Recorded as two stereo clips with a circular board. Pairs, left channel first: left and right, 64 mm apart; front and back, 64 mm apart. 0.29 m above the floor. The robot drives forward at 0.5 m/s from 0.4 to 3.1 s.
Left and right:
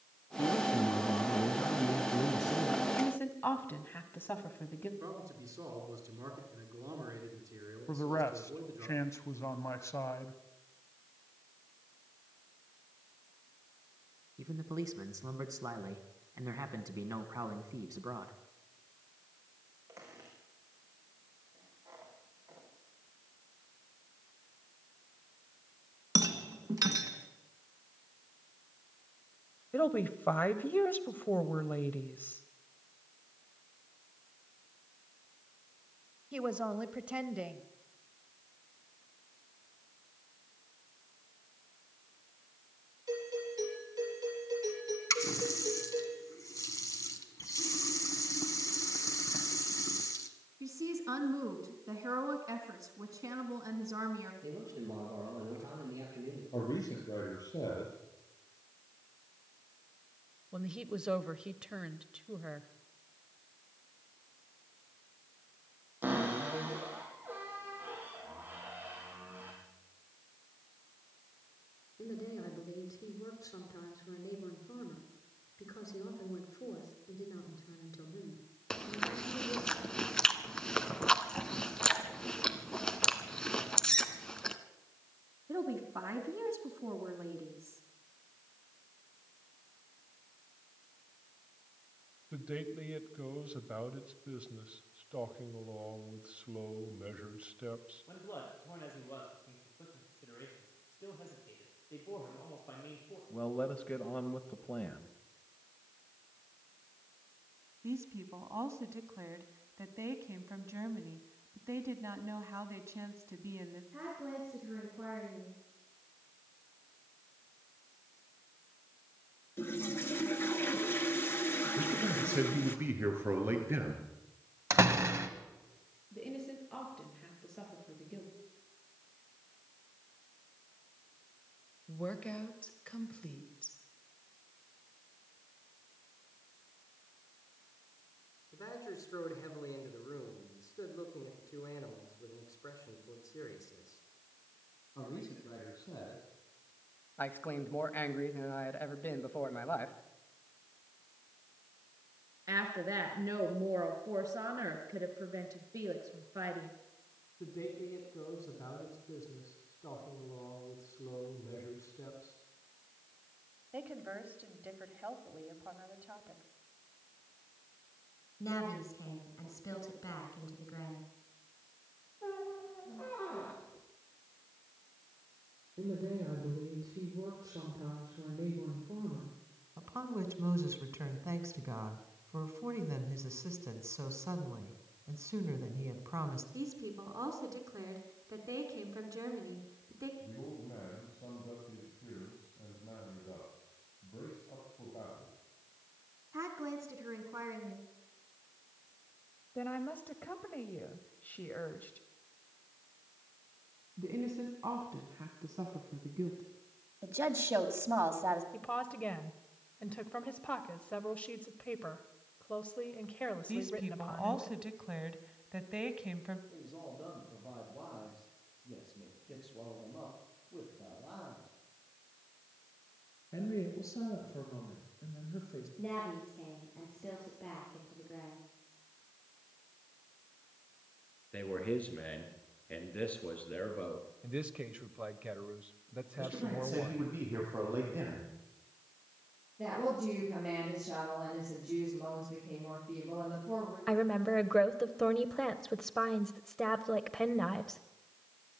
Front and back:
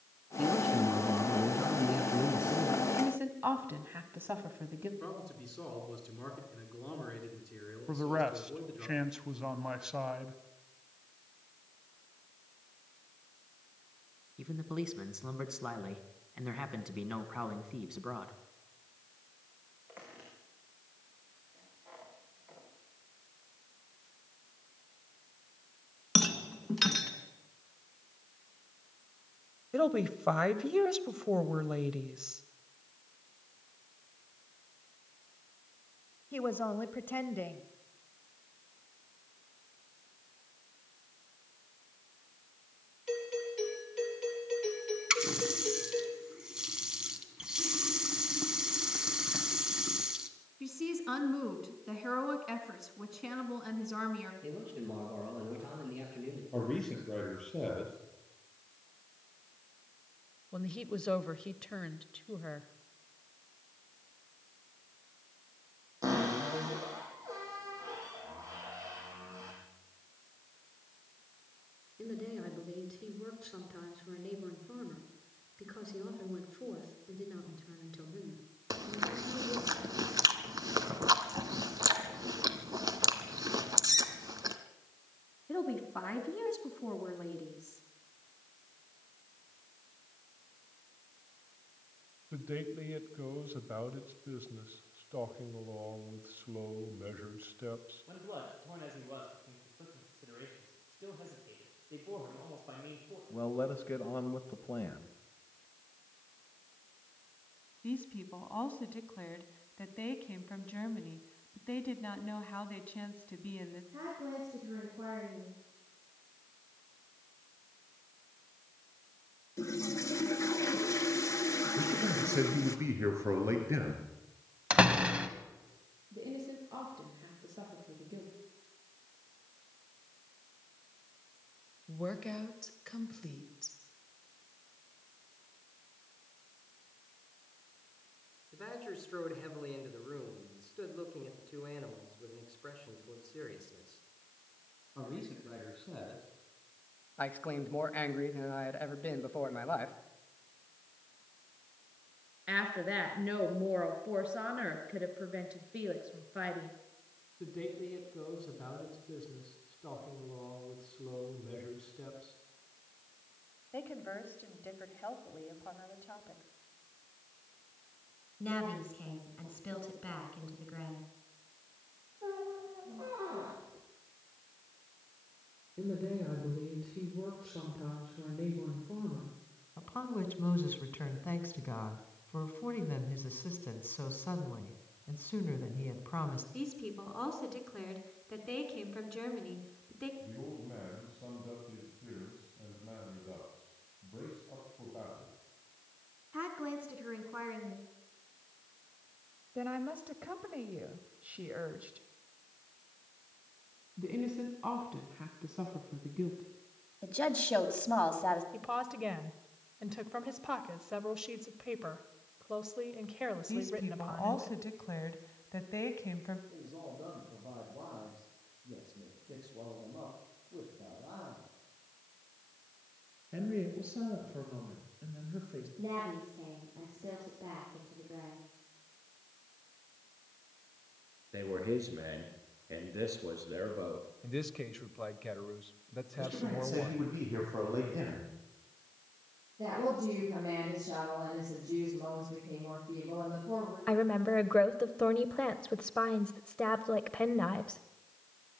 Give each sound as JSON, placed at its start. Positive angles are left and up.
{"t": 0.4, "sound": "a man speaking", "azimuth_deg": 85, "distance_m": 2.5}
{"t": 2.8, "sound": "a woman speaking", "azimuth_deg": 130, "distance_m": 2.0}
{"t": 5.0, "sound": "a man speaking", "azimuth_deg": -85, "distance_m": 4.0}
{"t": 7.9, "sound": "a man speaking", "azimuth_deg": 100, "distance_m": 1.4}
{"t": 14.4, "sound": "a man speaking", "azimuth_deg": -100, "distance_m": 2.5}
{"t": 19.9, "sound": "a squeak", "azimuth_deg": -120, "distance_m": 6.0}
{"t": 26.1, "sound": "a rattle", "azimuth_deg": -85, "distance_m": 2.0}
{"t": 29.7, "sound": "a woman speaking", "azimuth_deg": 110, "distance_m": 1.1}
{"t": 36.3, "sound": "a woman speaking", "azimuth_deg": -30, "distance_m": 1.1}
{"t": 43.1, "sound": "a doorbell", "azimuth_deg": -95, "distance_m": 9.5}
{"t": 45.1, "sound": "a running tap", "azimuth_deg": 105, "distance_m": 1.7}
{"t": 50.6, "sound": "a woman speaking", "azimuth_deg": -95, "distance_m": 3.5}
{"t": 54.4, "sound": "a man speaking", "azimuth_deg": -110, "distance_m": 7.5}
{"t": 56.5, "sound": "a man speaking", "azimuth_deg": 85, "distance_m": 9.0}
{"t": 60.5, "sound": "a woman speaking", "azimuth_deg": -45, "distance_m": 0.9}
{"t": 66.0, "sound": "a cupboard door", "azimuth_deg": -150, "distance_m": 5.5}
{"t": 72.0, "sound": "a woman speaking", "azimuth_deg": 85, "distance_m": 4.5}
{"t": 78.7, "sound": "chewing", "azimuth_deg": 165, "distance_m": 1.1}
{"t": 85.5, "sound": "a woman speaking", "azimuth_deg": -75, "distance_m": 2.5}
{"t": 92.3, "sound": "a man speaking", "azimuth_deg": -150, "distance_m": 1.3}
{"t": 98.1, "sound": "a man speaking", "azimuth_deg": 135, "distance_m": 7.0}
{"t": 103.3, "sound": "a man speaking", "azimuth_deg": 40, "distance_m": 1.1}
{"t": 107.8, "sound": "a woman speaking", "azimuth_deg": -60, "distance_m": 1.7}
{"t": 113.9, "sound": "a woman speaking", "azimuth_deg": -150, "distance_m": 4.5}
{"t": 119.6, "sound": "a toilet flushing", "azimuth_deg": 40, "distance_m": 1.1}
{"t": 121.8, "sound": "a man speaking", "azimuth_deg": -140, "distance_m": 4.0}
{"t": 124.7, "sound": "a door slam", "azimuth_deg": -115, "distance_m": 1.5}
{"t": 126.1, "sound": "a woman speaking", "azimuth_deg": 170, "distance_m": 6.5}
{"t": 131.9, "sound": "a woman speaking", "azimuth_deg": 65, "distance_m": 1.5}
{"t": 138.5, "sound": "a man speaking", "azimuth_deg": 85, "distance_m": 4.0}
{"t": 144.9, "sound": "a man speaking", "azimuth_deg": 85, "distance_m": 7.5}
{"t": 147.2, "sound": "a man speaking", "azimuth_deg": 50, "distance_m": 1.3}
{"t": 152.5, "sound": "a woman speaking", "azimuth_deg": -110, "distance_m": 3.5}
{"t": 157.4, "sound": "a man speaking", "azimuth_deg": 75, "distance_m": 3.0}
{"t": 163.7, "sound": "a woman speaking", "azimuth_deg": -40, "distance_m": 1.8}
{"t": 168.4, "sound": "a woman speaking", "azimuth_deg": 75, "distance_m": 3.5}
{"t": 172.2, "sound": "a squeak", "azimuth_deg": 150, "distance_m": 4.0}
{"t": 175.8, "sound": "a woman speaking", "azimuth_deg": -85, "distance_m": 5.0}
{"t": 179.8, "sound": "a woman speaking", "azimuth_deg": -55, "distance_m": 2.0}
{"t": 186.5, "sound": "a woman speaking", "azimuth_deg": -80, "distance_m": 4.0}
{"t": 190.2, "sound": "a man speaking", "azimuth_deg": 85, "distance_m": 6.5}
{"t": 196.3, "sound": "a woman speaking", "azimuth_deg": -115, "distance_m": 3.5}
{"t": 199.6, "sound": "a woman speaking", "azimuth_deg": 130, "distance_m": 1.1}
{"t": 204.0, "sound": "a woman speaking", "azimuth_deg": -105, "distance_m": 2.0}
{"t": 207.0, "sound": "a woman speaking", "azimuth_deg": -65, "distance_m": 2.0}
{"t": 208.5, "sound": "a woman speaking", "azimuth_deg": 115, "distance_m": 1.3}
{"t": 213.5, "sound": "a woman speaking", "azimuth_deg": -15, "distance_m": 1.6}
{"t": 216.5, "sound": "a man speaking", "azimuth_deg": 180, "distance_m": 8.0}
{"t": 223.3, "sound": "a woman speaking", "azimuth_deg": 115, "distance_m": 6.0}
{"t": 225.8, "sound": "a woman speaking", "azimuth_deg": 160, "distance_m": 5.5}
{"t": 231.3, "sound": "a man speaking", "azimuth_deg": 155, "distance_m": 4.0}
{"t": 234.2, "sound": "a man speaking", "azimuth_deg": -80, "distance_m": 0.9}
{"t": 236.2, "sound": "a man speaking", "azimuth_deg": -140, "distance_m": 8.0}
{"t": 239.6, "sound": "a woman speaking", "azimuth_deg": -170, "distance_m": 7.5}
{"t": 243.9, "sound": "a woman speaking", "azimuth_deg": 25, "distance_m": 0.9}